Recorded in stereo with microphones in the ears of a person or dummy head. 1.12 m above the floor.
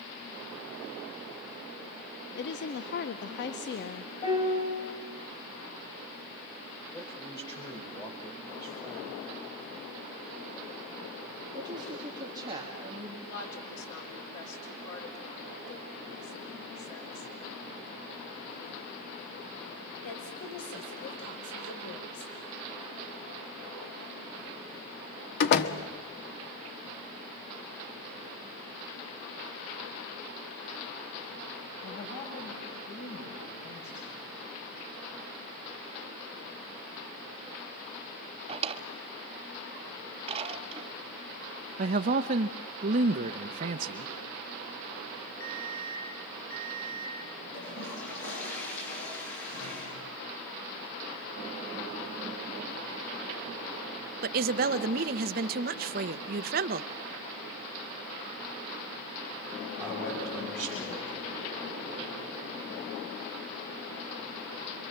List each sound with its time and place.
2.4 s a woman speaking: 50° left (ahead or behind), 0.5 m
4.2 s a piano: 40° left (ahead or behind), 4.5 m
6.9 s a man speaking: 20° left (ahead or behind), 5 m
11.6 s a woman speaking: 20° right (ahead or behind), 2 m
13.3 s a woman speaking: 70° left (ahead or behind), 4 m
20.0 s a woman speaking: 85° left, 4.5 m
25.4 s a door slam: 65° left (ahead or behind), 1.1 m
31.8 s a man speaking: 85° left, 6 m
38.5 s a drawer: 30° right (ahead or behind), 1.3 m
41.8 s a man speaking: 45° right (ahead or behind), 0.6 m
45.4 s an alarm clock: 80° left, 4 m
47.5 s a toilet flushing: 80° left, 8.5 m
54.2 s a woman speaking: 45° right (ahead or behind), 0.8 m
59.8 s a man speaking: 15° left (ahead or behind), 8.5 m